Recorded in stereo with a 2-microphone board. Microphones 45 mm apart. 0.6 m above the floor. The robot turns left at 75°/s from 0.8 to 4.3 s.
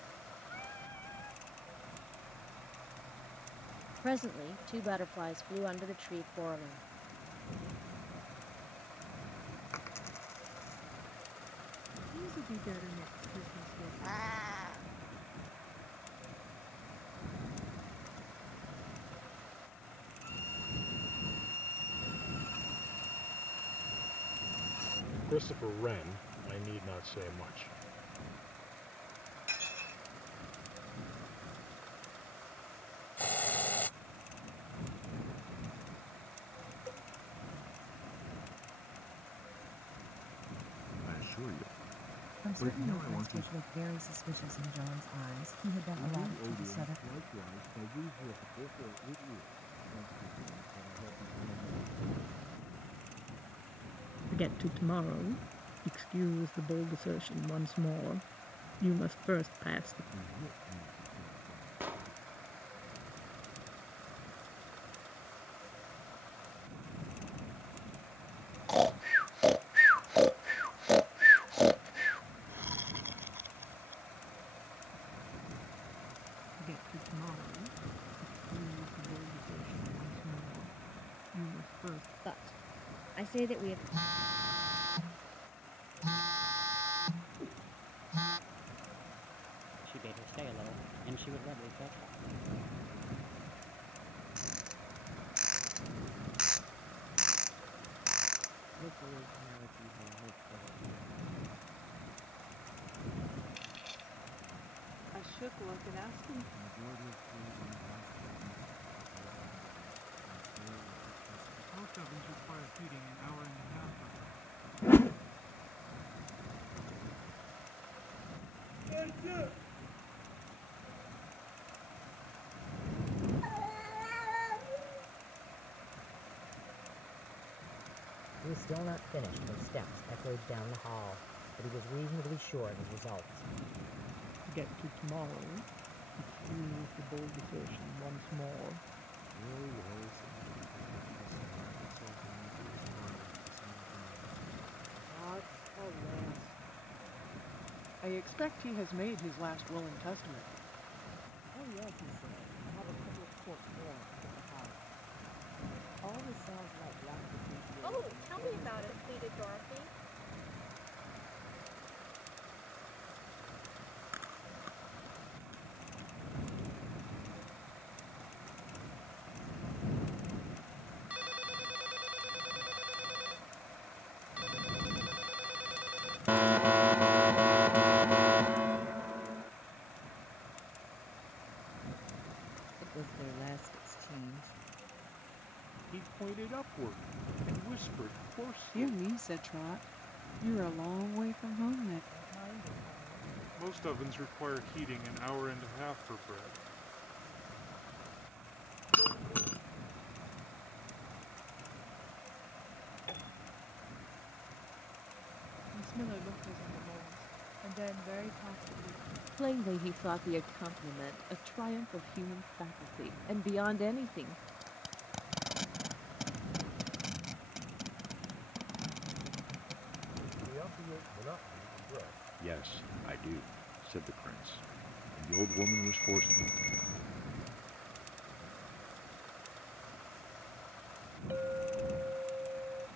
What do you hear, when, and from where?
0.5 s singing: 115° left; by 1.4 s 65° left
4.0 s a woman speaking: 20° right (ahead or behind); by 6.8 s 15° right (ahead or behind)
9.7 s a dropped coin: 70° left (ahead or behind)
12.1 s a woman speaking: 20° left (ahead or behind)
14.0 s a cat meowing: 5° right (ahead or behind)
20.2 s a violin: 65° left (ahead or behind)
25.1 s a man speaking: 30° left (ahead or behind)
29.5 s dishes clattering: 60° right (ahead or behind)
33.2 s a hiss: 40° left (ahead or behind)
36.9 s a cowbell: 80° left
41.1 s a man speaking: 80° left
42.4 s a woman speaking: 70° right (ahead or behind)
46.0 s a man speaking: 60° left (ahead or behind)
48.6 s a man speaking: 60° left (ahead or behind)
54.3 s a woman speaking: 25° left (ahead or behind)
60.1 s a man speaking: 30° left (ahead or behind)
61.8 s an explosion: 45° right (ahead or behind)
68.7 s snoring: 5° right (ahead or behind)
72.5 s a whoosh: 55° right (ahead or behind)
76.6 s a woman speaking: 30° right (ahead or behind)
82.2 s a woman speaking: 15° left (ahead or behind)
83.9 s a phone buzzing: 80° right
87.4 s a whoosh: 5° right (ahead or behind)
89.8 s a man speaking: 40° right (ahead or behind)
94.4 s a rattle: 20° right (ahead or behind)
98.8 s a woman speaking: 85° right
103.6 s keys jangling: 5° right (ahead or behind)
105.1 s a woman speaking: 30° right (ahead or behind)
106.5 s a man speaking: 75° right (ahead or behind)
111.7 s a man speaking: 40° left (ahead or behind)
114.8 s a whoosh: 60° left (ahead or behind)
118.9 s a scream: 75° right (ahead or behind)
123.4 s a scream: centre (ahead or behind)
128.4 s a man speaking: 70° left (ahead or behind)
134.5 s a woman speaking: 35° right (ahead or behind)
139.3 s a man speaking: 70° left (ahead or behind)
145.1 s a woman speaking: 25° right (ahead or behind)
148.0 s a woman speaking: 40° left (ahead or behind)
151.5 s a woman speaking: 65° left (ahead or behind)
157.8 s a woman speaking: 35° left (ahead or behind)
164.1 s chewing: 65° right (ahead or behind)
171.1 s a ringtone: 35° right (ahead or behind)
176.3 s an alarm: 45° right (ahead or behind)
182.8 s a woman speaking: 70° left (ahead or behind)
185.9 s a man speaking: 45° left (ahead or behind)
188.7 s a woman speaking: 15° left (ahead or behind)
192.1 s a woman speaking: 55° left (ahead or behind)
193.6 s a man speaking: centre (ahead or behind)
198.9 s breaking glass: 40° left (ahead or behind)
203.1 s a piano: 80° left
205.7 s a woman speaking: 20° right (ahead or behind)
209.4 s a woman speaking: 25° left (ahead or behind)
214.5 s tape being pulled: 10° right (ahead or behind)
220.4 s a man speaking: 65° right (ahead or behind)
222.4 s a man speaking: 35° right (ahead or behind)
225.3 s a bell: 40° left (ahead or behind)
231.3 s a clink: 65° right (ahead or behind)